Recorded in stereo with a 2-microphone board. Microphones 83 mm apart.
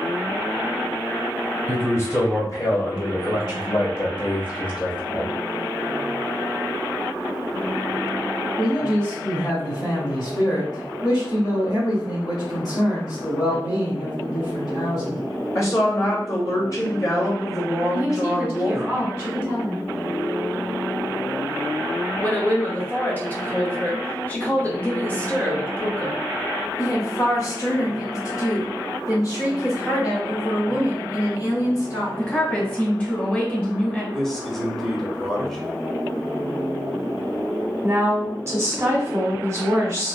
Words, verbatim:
People who still want pale under the electric light that bathes just like home. Religious who have the family spirit wish to know everything which concerns the well-being of the different housing. I saw not the lurching gallop of the long John Wolfe. Oh, she could tell him. When a whim of authority took hold of her, she called it giving a stir with the poker. He had far sterner things to do than shriek his heart out over a woman in an alien stock. The carpet seemed to awaken to new energy. This is indeed a prodigy. Now, to stifle is worse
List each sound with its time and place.
1.7 s a man speaking: 30° left (ahead or behind), 1.5 m; by 5.3 s 70° left (ahead or behind), 2.5 m
8.6 s a man speaking: 55° left (ahead or behind), 1.9 m
15.6 s a woman speaking: 40° left (ahead or behind), 1.9 m
17.9 s a woman speaking: 15° right (ahead or behind), 1.1 m
22.2 s a woman speaking: 20° left (ahead or behind), 0.8 m
26.8 s a woman speaking: 45° left (ahead or behind), 1.5 m
32.2 s a woman speaking: 20° left (ahead or behind), 1.7 m
34.1 s a man speaking: 5° left (ahead or behind), 1.0 m
37.8 s a woman speaking: 35° right (ahead or behind), 1.2 m